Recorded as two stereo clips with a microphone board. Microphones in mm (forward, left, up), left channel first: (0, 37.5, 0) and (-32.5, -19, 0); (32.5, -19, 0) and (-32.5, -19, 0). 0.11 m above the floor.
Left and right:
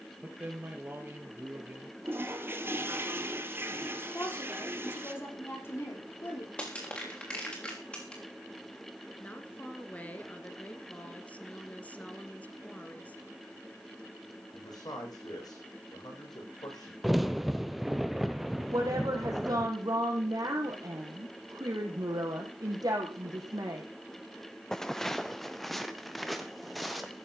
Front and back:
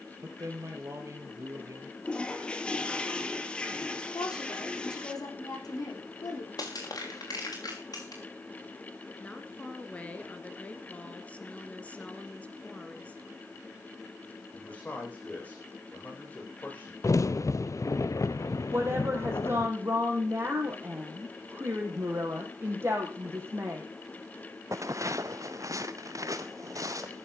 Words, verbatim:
But then my login grew again. Possible. There's nothing happening here. Please. Not far away are the Great Falls known as Solomon's Quarries. And besides this, the hundreds of questions. Whatever has gone wrong now, Anne? Queried Marilla, in doubt and dismay.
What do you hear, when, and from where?
0.2 s a man speaking: 170° right, 2.5 m
2.0 s a toilet flushing: 75° right, 1.1 m
4.1 s a woman speaking: 5° left, 6.5 m
6.6 s crushing: 15° right, 4.5 m
9.2 s a woman speaking: 30° left, 1.6 m
14.5 s a man speaking: 60° left, 7.5 m
17.0 s a crack: 35° right, 0.6 m
18.7 s a woman speaking: 130° right, 4.5 m
24.7 s footsteps: 140° left, 0.6 m; by 27.2 s 150° left, 2.0 m